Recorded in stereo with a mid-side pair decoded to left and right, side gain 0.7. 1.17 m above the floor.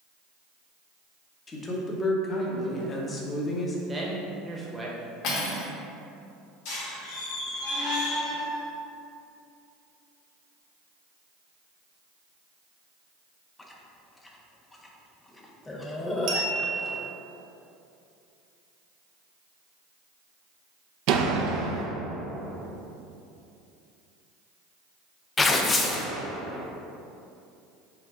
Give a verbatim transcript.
She took the bird kindly, and smoothing his Then, Nurse Wet,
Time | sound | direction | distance
1.5 | a man speaking | 25° left | 1.0 m
3.9 | a man speaking | 15° right | 1.1 m
5.2 | cutlery clinking | 60° left | 1.1 m
6.7 | a squeak | 65° left | 1.6 m
13.6 | chewing | 15° left | 0.6 m
16.3 | a clink | 50° right | 1.0 m
21.1 | a door slam | 65° right | 0.7 m
25.4 | tearing paper | 20° left | 0.6 m